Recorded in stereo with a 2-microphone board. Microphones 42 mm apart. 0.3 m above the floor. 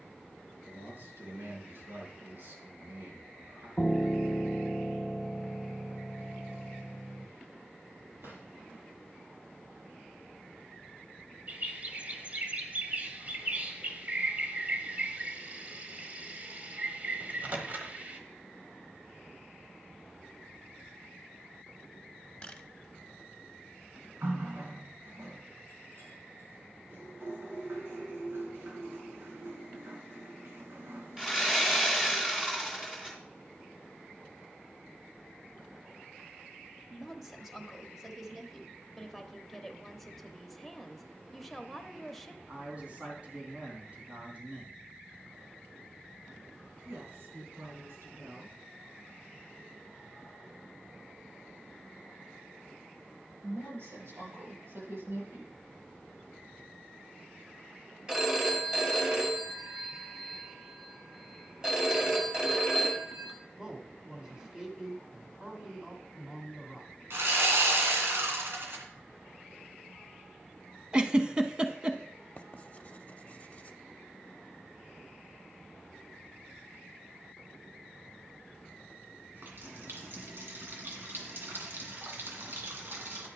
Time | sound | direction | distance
0.7 | a man speaking | 75° right (ahead or behind) | 5 m
3.8 | a piano | 20° left (ahead or behind) | 0.5 m
8.2 | a drawer | 80° right | 4.5 m
11.5 | a bird | 35° right (ahead or behind) | 1.0 m
17.2 | a microwave | 45° right (ahead or behind) | 1.2 m
22.4 | a camera shutter | 20° left (ahead or behind) | 0.7 m
24.2 | a running tap | 70° right (ahead or behind) | 2.5 m
31.2 | sawing | 15° right (ahead or behind) | 3 m
36.9 | a woman speaking | centre (ahead or behind) | 1.3 m
39.0 | a woman speaking | 5° left (ahead or behind) | 0.9 m
42.5 | a man speaking | 25° right (ahead or behind) | 3 m
46.9 | a woman speaking | 65° right (ahead or behind) | 3.5 m
53.4 | a woman speaking | 80° right | 6 m
58.1 | a phone ringing | 20° right (ahead or behind) | 1.6 m
63.6 | a man speaking | 10° right (ahead or behind) | 2.5 m
67.1 | sawing | 70° right (ahead or behind) | 1.9 m
70.9 | a giggle | 20° right (ahead or behind) | 0.6 m
72.4 | writing | 35° left (ahead or behind) | 0.7 m
79.3 | a running tap | 65° right (ahead or behind) | 2 m